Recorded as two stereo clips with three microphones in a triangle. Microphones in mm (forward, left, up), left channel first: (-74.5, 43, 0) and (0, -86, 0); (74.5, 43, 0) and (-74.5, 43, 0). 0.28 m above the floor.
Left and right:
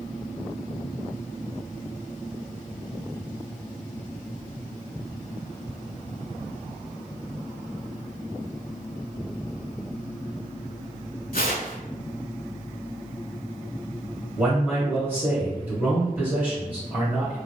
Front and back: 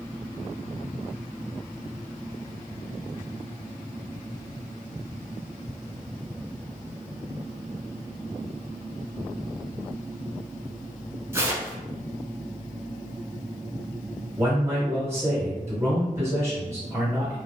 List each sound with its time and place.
11.3 s tearing paper: 105° left, 0.6 m
14.4 s a man speaking: 130° right, 1.4 m